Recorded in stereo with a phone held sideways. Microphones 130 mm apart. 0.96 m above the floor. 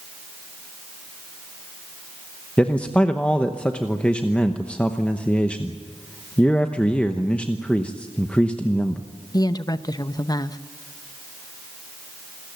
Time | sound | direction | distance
2.6 | a man speaking | 10° left (ahead or behind) | 0.9 m
9.3 | a woman speaking | 30° left (ahead or behind) | 0.7 m